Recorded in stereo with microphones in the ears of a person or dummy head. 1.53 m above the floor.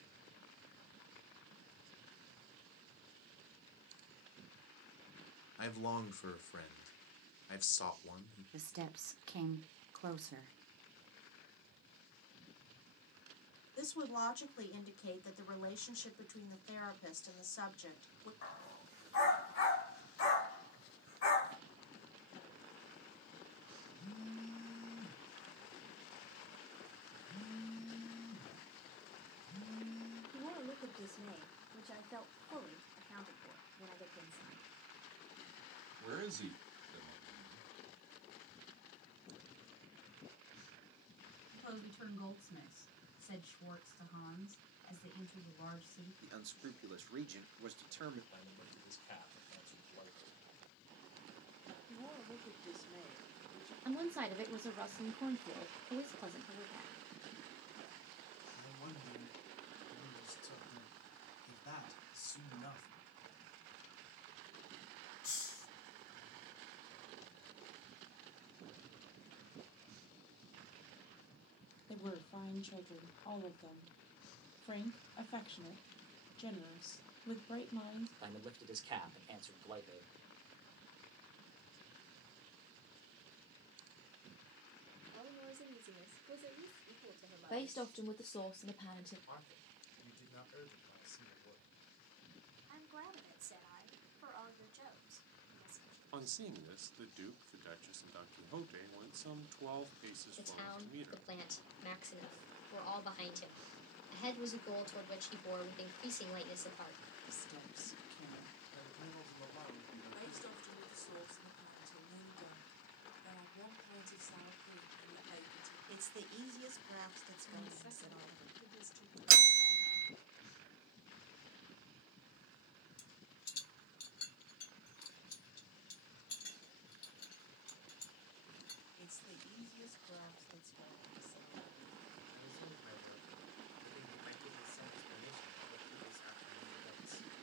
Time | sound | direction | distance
5.6 | a man speaking | 70° left (ahead or behind) | 0.8 m
8.5 | a woman speaking | 55° right (ahead or behind) | 0.7 m
13.8 | a woman speaking | 75° left (ahead or behind) | 1.2 m
18.4 | a dog barking | 60° left (ahead or behind) | 1.7 m
23.9 | a phone buzzing | 45° left (ahead or behind) | 1.6 m
30.3 | a woman speaking | centre (ahead or behind) | 0.9 m
36.0 | a man speaking | 75° right (ahead or behind) | 1.3 m
41.5 | a woman speaking | 70° left (ahead or behind) | 3 m
46.2 | a man speaking | 65° right (ahead or behind) | 0.7 m
48.3 | a man speaking | 45° left (ahead or behind) | 1.4 m
51.9 | a woman speaking | centre (ahead or behind) | 0.8 m
53.9 | a woman speaking | 10° right (ahead or behind) | 0.8 m
58.5 | a man speaking | 65° left (ahead or behind) | 2.5 m
65.2 | a hiss | 80° left | 2.5 m
71.9 | a woman speaking | 25° left (ahead or behind) | 0.8 m
78.2 | a man speaking | 25° right (ahead or behind) | 1.1 m
85.1 | a woman speaking | 75° right (ahead or behind) | 1.0 m
87.5 | a woman speaking | 30° left (ahead or behind) | 0.7 m
89.3 | a man speaking | 85° left | 1.7 m
92.7 | a woman speaking | 60° right (ahead or behind) | 1.2 m
96.1 | a man speaking | 85° right | 0.7 m
100.4 | a woman speaking | 45° left (ahead or behind) | 1.3 m
107.2 | a woman speaking | 85° left | 1.0 m
108.7 | a man speaking | 60° left (ahead or behind) | 0.7 m
110.1 | a woman speaking | 65° left (ahead or behind) | 1.3 m
115.9 | a woman speaking | 65° right (ahead or behind) | 1.1 m
117.5 | a woman speaking | 75° left (ahead or behind) | 1.8 m
119.3 | a bell | 45° right (ahead or behind) | 0.9 m
123.0 | a rattle | 55° left (ahead or behind) | 2.5 m
129.0 | a woman speaking | 75° left (ahead or behind) | 2.5 m
132.3 | a man speaking | 80° left | 2.5 m